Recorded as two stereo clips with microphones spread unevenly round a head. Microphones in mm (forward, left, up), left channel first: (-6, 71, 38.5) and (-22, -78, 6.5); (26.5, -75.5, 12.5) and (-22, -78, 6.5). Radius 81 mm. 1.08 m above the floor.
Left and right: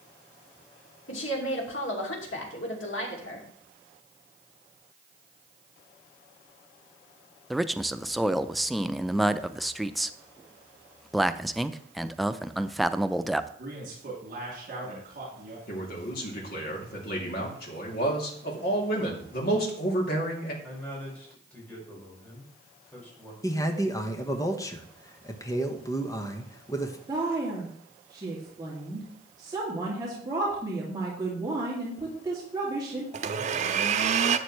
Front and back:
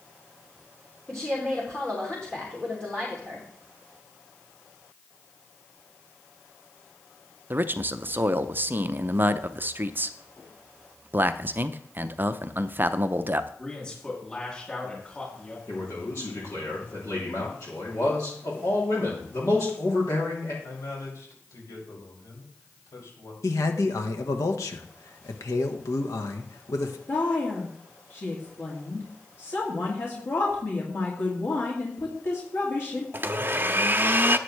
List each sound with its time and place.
1.1 s a woman speaking: 85° left, 3 m
7.5 s a man speaking: 175° right, 0.5 m
13.6 s a man speaking: 65° right, 3 m
15.7 s a man speaking: 50° left, 2.5 m
20.6 s a man speaking: straight ahead, 5 m
23.4 s a man speaking: 10° left, 1.3 m
27.1 s a woman speaking: 30° right, 2.5 m
33.1 s a blender: 140° right, 0.7 m